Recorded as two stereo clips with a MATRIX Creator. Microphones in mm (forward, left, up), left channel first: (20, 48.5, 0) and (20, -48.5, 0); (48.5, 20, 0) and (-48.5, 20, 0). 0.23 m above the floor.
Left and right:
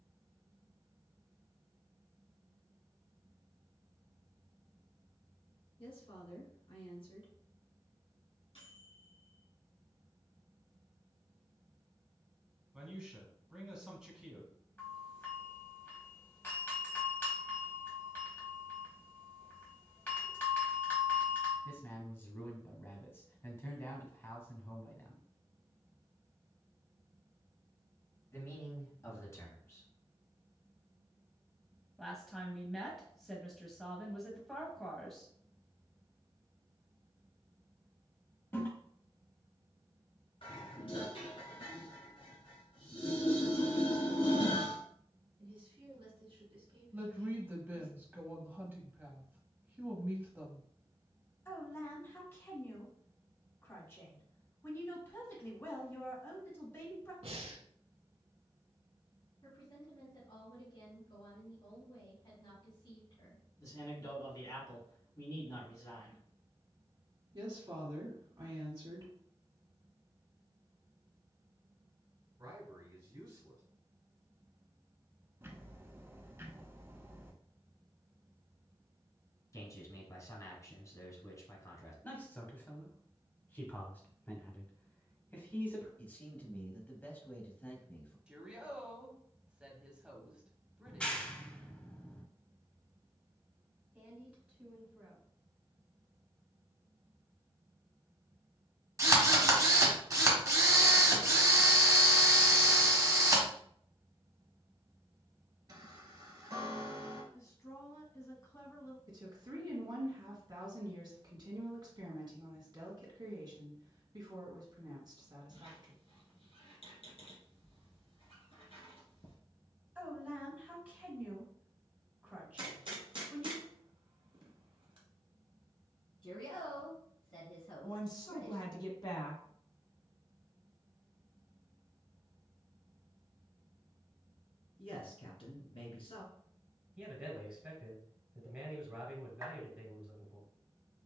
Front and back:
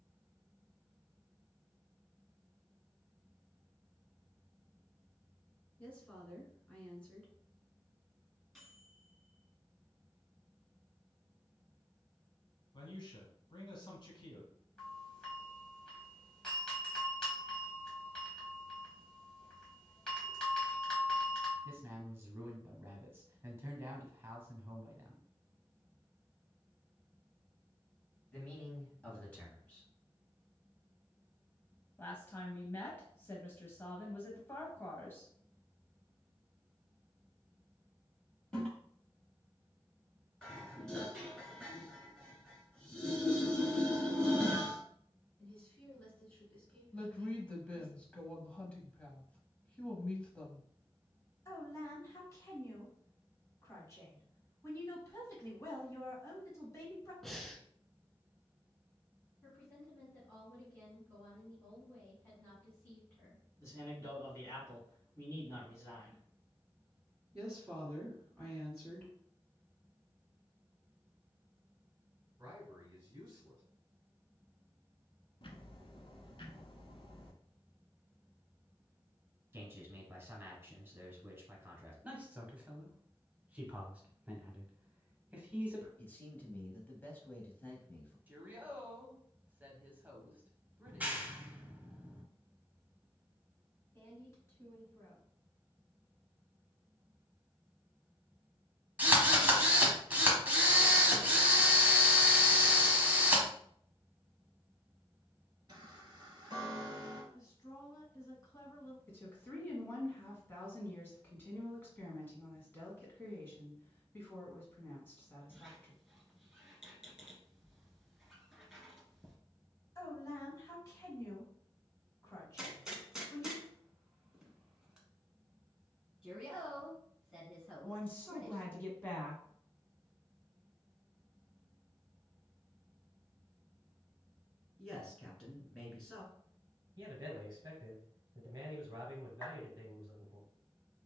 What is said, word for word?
"Yes, father," I answered. "Vanyusha, bring us some chikhir." This man was ruined by rabbits and turned out of house and home by them. The meaning of the terms. "Last time we met," said Mister Salvin, "was at the Farquhars." In his fear lest they should escape. "Let Reed the Bends go on the hunting path. He will meet them." "Oh, Lamb, how can you?" cried Jane, "when you know perfectly well you're our own little baby brother." Her presentiment that all would again go on in the old way had not deceived her. This anecdote of the apple we need not resign. "Yes, father," I answered. Bribery is useless. Changes made by some actions, those which, by contrast... Nice sort of fellow." She paused, then added, "If he's a... It seemed to me that the best way to thank me for... "Cheerio," said his host, grinning. Bandied to and fro. Estralla is a clever little... It took three and one half thousand years of continual experimenting on this delicate creation before it was pronounced satisfactory. "Oh, Lamb, how can you?" cried Jane. "When you..." "Cheerio," said his host. "Oh, I'm so grinning. Glad to get back." "Yes, Captain, maybe so." He evidently expected that the man he was robbing would value the thing he was looking for.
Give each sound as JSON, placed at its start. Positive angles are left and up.
{"t": 5.8, "sound": "a woman speaking", "azimuth_deg": 80, "distance_m": 2.0}
{"t": 8.6, "sound": "a microwave", "azimuth_deg": 90, "distance_m": 2.0}
{"t": 12.7, "sound": "a man speaking", "azimuth_deg": -10, "distance_m": 1.4}
{"t": 14.8, "sound": "a doorbell", "azimuth_deg": 70, "distance_m": 1.6}
{"t": 21.6, "sound": "a man speaking", "azimuth_deg": 135, "distance_m": 1.3}
{"t": 28.3, "sound": "a man speaking", "azimuth_deg": 65, "distance_m": 1.8}
{"t": 32.0, "sound": "a woman speaking", "azimuth_deg": 5, "distance_m": 1.0}
{"t": 38.5, "sound": "a toilet flushing", "azimuth_deg": 70, "distance_m": 1.2}
{"t": 40.4, "sound": "dishes clattering", "azimuth_deg": 85, "distance_m": 2.0}
{"t": 45.4, "sound": "a woman speaking", "azimuth_deg": -75, "distance_m": 2.0}
{"t": 46.9, "sound": "a woman speaking", "azimuth_deg": -60, "distance_m": 1.1}
{"t": 51.5, "sound": "a woman speaking", "azimuth_deg": 40, "distance_m": 1.8}
{"t": 57.2, "sound": "breathing", "azimuth_deg": -85, "distance_m": 0.6}
{"t": 59.4, "sound": "a woman speaking", "azimuth_deg": 65, "distance_m": 2.0}
{"t": 63.6, "sound": "a man speaking", "azimuth_deg": 50, "distance_m": 2.5}
{"t": 67.3, "sound": "a woman speaking", "azimuth_deg": -80, "distance_m": 2.0}
{"t": 72.4, "sound": "a man speaking", "azimuth_deg": -120, "distance_m": 1.8}
{"t": 75.4, "sound": "ticking", "azimuth_deg": -25, "distance_m": 0.8}
{"t": 79.5, "sound": "a man speaking", "azimuth_deg": 125, "distance_m": 1.4}
{"t": 82.0, "sound": "a man speaking", "azimuth_deg": 130, "distance_m": 1.1}
{"t": 86.0, "sound": "a man speaking", "azimuth_deg": 45, "distance_m": 1.0}
{"t": 88.3, "sound": "a woman speaking", "azimuth_deg": -155, "distance_m": 0.9}
{"t": 90.9, "sound": "a clap", "azimuth_deg": 145, "distance_m": 0.8}
{"t": 93.9, "sound": "a woman speaking", "azimuth_deg": -30, "distance_m": 1.7}
{"t": 99.0, "sound": "a drill", "azimuth_deg": -120, "distance_m": 1.2}
{"t": 105.7, "sound": "a chime", "azimuth_deg": -135, "distance_m": 1.3}
{"t": 107.3, "sound": "a woman speaking", "azimuth_deg": 40, "distance_m": 1.7}
{"t": 109.1, "sound": "a woman speaking", "azimuth_deg": -65, "distance_m": 1.9}
{"t": 115.5, "sound": "a squeak", "azimuth_deg": 90, "distance_m": 2.5}
{"t": 120.0, "sound": "a woman speaking", "azimuth_deg": -30, "distance_m": 1.7}
{"t": 122.6, "sound": "a gunshot", "azimuth_deg": -95, "distance_m": 1.3}
{"t": 126.2, "sound": "a woman speaking", "azimuth_deg": 95, "distance_m": 2.0}
{"t": 127.8, "sound": "a woman speaking", "azimuth_deg": 65, "distance_m": 1.4}
{"t": 134.8, "sound": "a man speaking", "azimuth_deg": 85, "distance_m": 2.0}
{"t": 137.0, "sound": "a man speaking", "azimuth_deg": -150, "distance_m": 1.3}
{"t": 139.4, "sound": "a clap", "azimuth_deg": -60, "distance_m": 1.2}